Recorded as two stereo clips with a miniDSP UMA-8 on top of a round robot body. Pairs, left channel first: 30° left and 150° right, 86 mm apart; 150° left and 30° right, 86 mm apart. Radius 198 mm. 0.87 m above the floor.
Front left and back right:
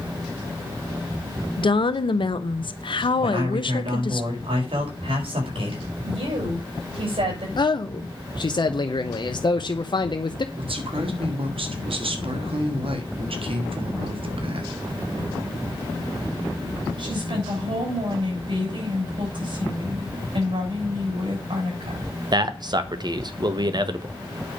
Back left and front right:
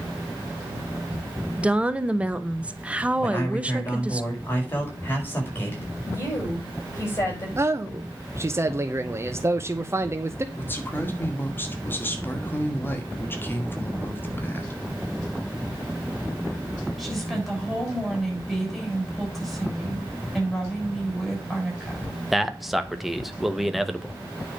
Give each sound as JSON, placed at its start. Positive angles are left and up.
{"t": 1.6, "sound": "a woman speaking", "azimuth_deg": 45, "distance_m": 1.2}
{"t": 3.2, "sound": "a man speaking", "azimuth_deg": -145, "distance_m": 5.5}
{"t": 6.0, "sound": "a woman speaking", "azimuth_deg": -150, "distance_m": 7.0}
{"t": 7.6, "sound": "a man speaking", "azimuth_deg": 20, "distance_m": 1.1}
{"t": 10.6, "sound": "a man speaking", "azimuth_deg": -145, "distance_m": 2.0}
{"t": 17.0, "sound": "a woman speaking", "azimuth_deg": -125, "distance_m": 7.5}
{"t": 22.3, "sound": "a man speaking", "azimuth_deg": -120, "distance_m": 1.6}